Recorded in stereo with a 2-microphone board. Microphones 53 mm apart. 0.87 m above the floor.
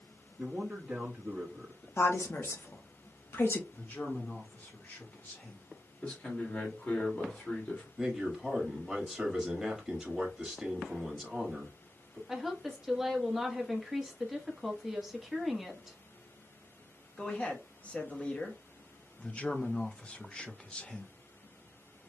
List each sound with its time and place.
0.4 s a man speaking: 15° right (ahead or behind), 1.1 m
2.0 s a woman speaking: 45° left (ahead or behind), 1.0 m
3.7 s a man speaking: 30° left (ahead or behind), 1.2 m
6.0 s a man speaking: 30° left (ahead or behind), 2 m
8.0 s a man speaking: 10° right (ahead or behind), 1.6 m
12.3 s a woman speaking: 5° right (ahead or behind), 1.0 m
17.2 s a man speaking: 20° left (ahead or behind), 1.1 m
19.2 s a man speaking: 20° left (ahead or behind), 0.5 m